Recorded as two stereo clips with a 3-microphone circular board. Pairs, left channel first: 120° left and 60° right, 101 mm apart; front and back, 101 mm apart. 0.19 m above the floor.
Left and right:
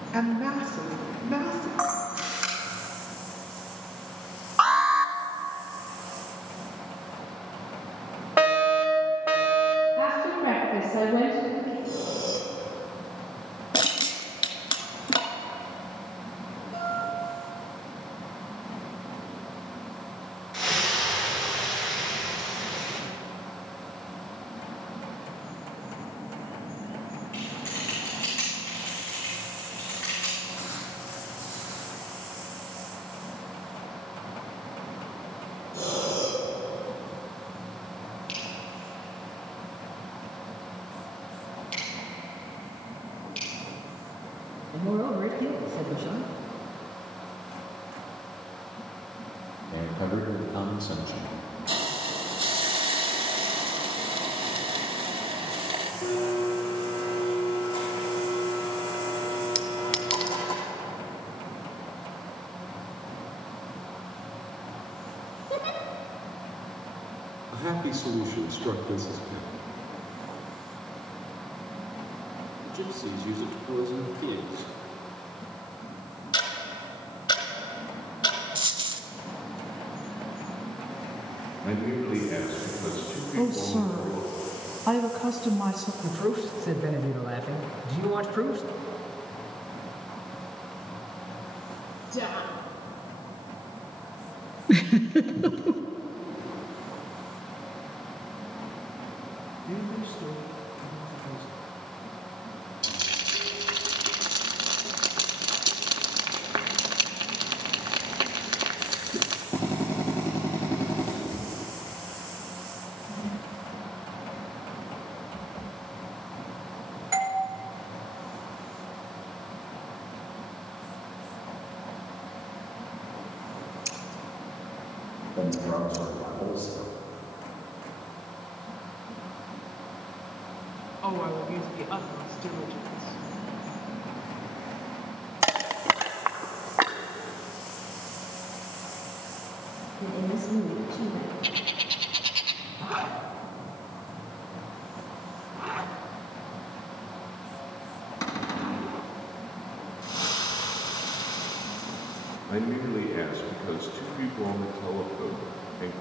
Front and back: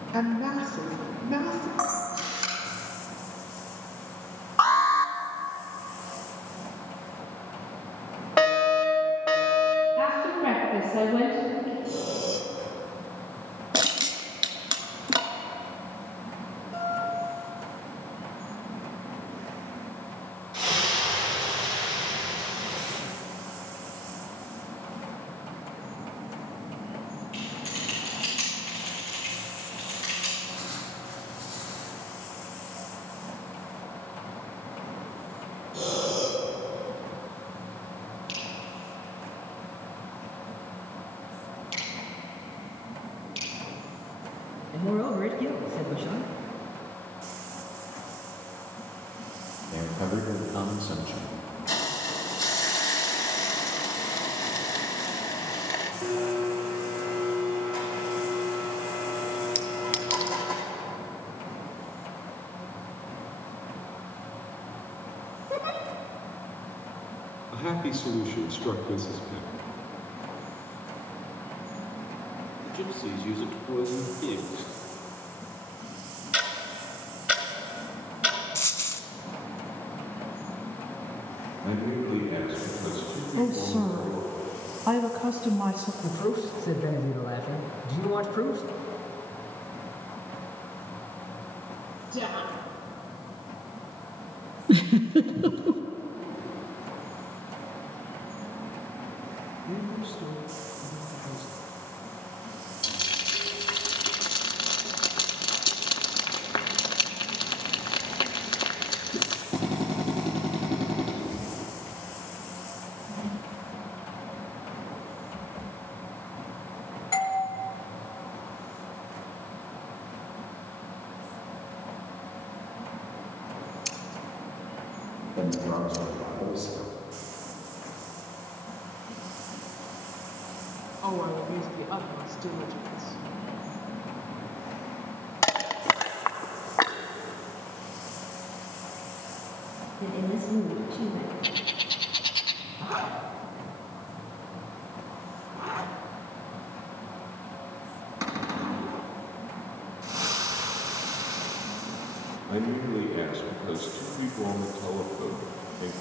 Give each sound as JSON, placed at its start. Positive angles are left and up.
{"t": 0.1, "sound": "a woman speaking", "azimuth_deg": -140, "distance_m": 3.5}
{"t": 1.8, "sound": "a camera shutter", "azimuth_deg": -135, "distance_m": 5.0}
{"t": 4.6, "sound": "an alarm", "azimuth_deg": 5, "distance_m": 1.4}
{"t": 8.4, "sound": "a fire alarm", "azimuth_deg": -60, "distance_m": 2.0}
{"t": 10.0, "sound": "a woman speaking", "azimuth_deg": 165, "distance_m": 3.5}
{"t": 11.8, "sound": "breathing", "azimuth_deg": 165, "distance_m": 1.5}
{"t": 13.7, "sound": "crushing", "azimuth_deg": 145, "distance_m": 1.0}
{"t": 16.7, "sound": "a guitar", "azimuth_deg": 120, "distance_m": 4.0}
{"t": 20.5, "sound": "a splash", "azimuth_deg": -150, "distance_m": 3.5}
{"t": 27.3, "sound": "typing on a keyboard", "azimuth_deg": -175, "distance_m": 6.0}
{"t": 30.5, "sound": "writing", "azimuth_deg": -175, "distance_m": 4.0}
{"t": 35.7, "sound": "breathing", "azimuth_deg": 180, "distance_m": 4.5}
{"t": 38.3, "sound": "dripping", "azimuth_deg": -160, "distance_m": 4.5}
{"t": 44.7, "sound": "a man speaking", "azimuth_deg": -100, "distance_m": 3.0}
{"t": 49.7, "sound": "a man speaking", "azimuth_deg": 155, "distance_m": 3.5}
{"t": 51.7, "sound": "a hiss", "azimuth_deg": -50, "distance_m": 1.2}
{"t": 56.0, "sound": "a blender", "azimuth_deg": 145, "distance_m": 4.5}
{"t": 59.5, "sound": "a clink", "azimuth_deg": 50, "distance_m": 0.8}
{"t": 65.5, "sound": "a giggle", "azimuth_deg": 115, "distance_m": 1.6}
{"t": 67.5, "sound": "a man speaking", "azimuth_deg": -75, "distance_m": 2.0}
{"t": 72.6, "sound": "a man speaking", "azimuth_deg": -65, "distance_m": 1.8}
{"t": 76.3, "sound": "ticking", "azimuth_deg": 105, "distance_m": 1.9}
{"t": 78.5, "sound": "a dropped coin", "azimuth_deg": -55, "distance_m": 0.6}
{"t": 81.6, "sound": "a man speaking", "azimuth_deg": -165, "distance_m": 3.5}
{"t": 83.4, "sound": "a woman speaking", "azimuth_deg": -145, "distance_m": 1.0}
{"t": 86.0, "sound": "a man speaking", "azimuth_deg": 25, "distance_m": 1.2}
{"t": 92.1, "sound": "a woman speaking", "azimuth_deg": 170, "distance_m": 2.5}
{"t": 94.7, "sound": "a giggle", "azimuth_deg": -155, "distance_m": 0.6}
{"t": 99.6, "sound": "a man speaking", "azimuth_deg": -170, "distance_m": 2.5}
{"t": 102.8, "sound": "frying", "azimuth_deg": -30, "distance_m": 0.7}
{"t": 109.5, "sound": "a drill", "azimuth_deg": -175, "distance_m": 3.5}
{"t": 111.2, "sound": "a squeak", "azimuth_deg": 170, "distance_m": 2.5}
{"t": 117.1, "sound": "a doorbell", "azimuth_deg": -30, "distance_m": 1.7}
{"t": 123.8, "sound": "scissors", "azimuth_deg": -85, "distance_m": 0.9}
{"t": 125.4, "sound": "a man speaking", "azimuth_deg": -165, "distance_m": 5.5}
{"t": 131.0, "sound": "a woman speaking", "azimuth_deg": -170, "distance_m": 1.3}
{"t": 135.4, "sound": "crushing", "azimuth_deg": -25, "distance_m": 0.6}
{"t": 140.0, "sound": "a woman speaking", "azimuth_deg": 165, "distance_m": 3.5}
{"t": 141.4, "sound": "a bird", "azimuth_deg": -35, "distance_m": 0.8}
{"t": 142.8, "sound": "a zipper", "azimuth_deg": -130, "distance_m": 1.2}
{"t": 148.2, "sound": "a cupboard door", "azimuth_deg": 145, "distance_m": 1.3}
{"t": 150.0, "sound": "a splash", "azimuth_deg": 140, "distance_m": 0.7}
{"t": 152.5, "sound": "a man speaking", "azimuth_deg": 175, "distance_m": 2.5}